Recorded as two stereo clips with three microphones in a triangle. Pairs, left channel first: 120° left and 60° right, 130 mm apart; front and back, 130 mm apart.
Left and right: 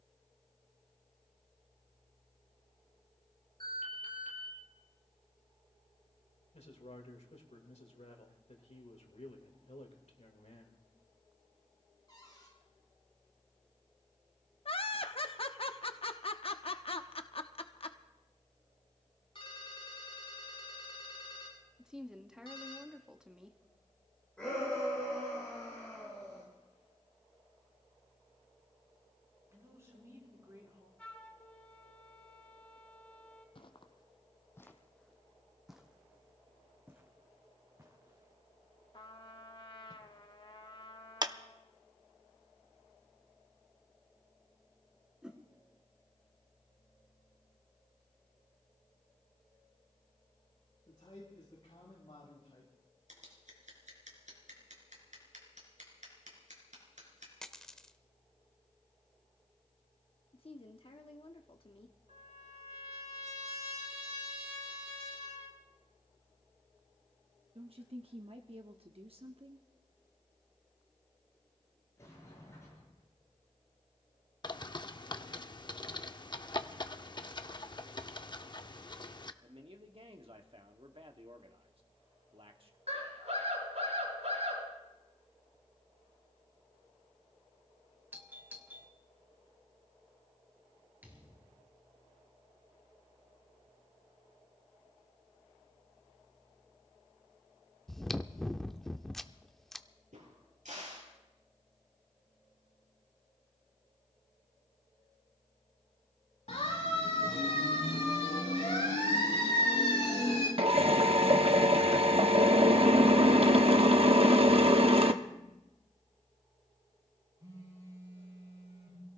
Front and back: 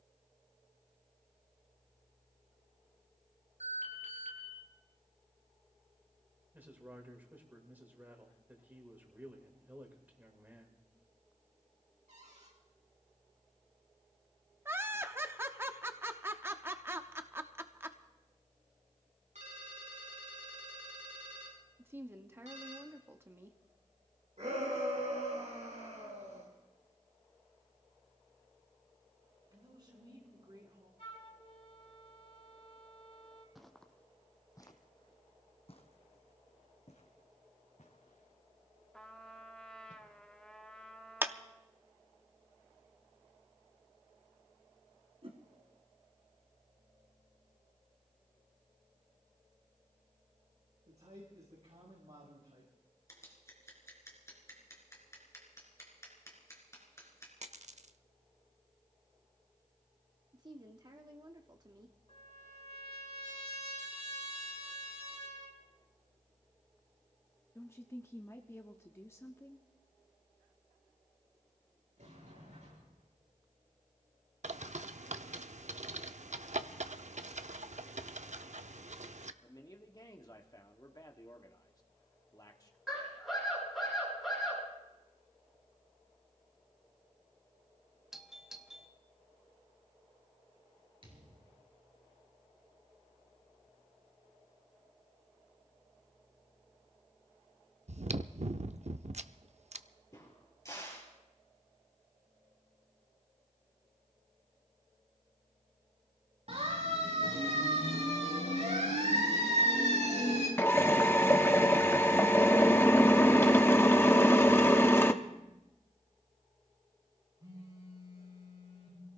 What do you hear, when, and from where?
3.6 s an alarm: 165° left, 9 m
6.5 s a man speaking: 105° left, 3 m
12.1 s a cupboard door: 175° left, 6.5 m
14.7 s laughter: 115° left, 0.8 m
19.4 s a ringtone: 160° left, 5 m
21.8 s a woman speaking: 135° right, 0.9 m
24.4 s a shout: 160° right, 6.5 m
29.5 s a man speaking: 125° right, 5.5 m
31.0 s a flute: 40° left, 1.6 m
33.5 s footsteps: 90° left, 1.1 m; by 39.9 s straight ahead, 3.5 m
38.9 s a trumpet: 80° left, 1.0 m
41.2 s a clap: 110° right, 0.6 m
45.2 s a whoosh: 145° right, 2.0 m
50.9 s a man speaking: 165° left, 4.5 m
53.1 s scissors: 70° right, 3.5 m
57.4 s a dropped coin: 155° right, 0.8 m
60.3 s a woman speaking: 140° left, 0.9 m
62.1 s a trumpet: 40° right, 4 m
67.5 s a woman speaking: 65° right, 0.8 m
72.0 s a sliding door: 175° right, 10 m
74.4 s a bird: 170° left, 0.6 m
79.4 s a man speaking: 50° right, 1.3 m
82.9 s a scream: 90° right, 10 m
88.1 s a doorbell: 100° right, 1.0 m
91.0 s a thud: 135° right, 3.5 m
97.9 s chewing: 155° right, 0.5 m
100.1 s a crack: 65° right, 4.5 m
106.5 s a siren: 150° left, 6.5 m; by 110.5 s 160° left, 10 m
110.6 s a drill: 70° right, 0.8 m
117.4 s a phone buzzing: 120° right, 9 m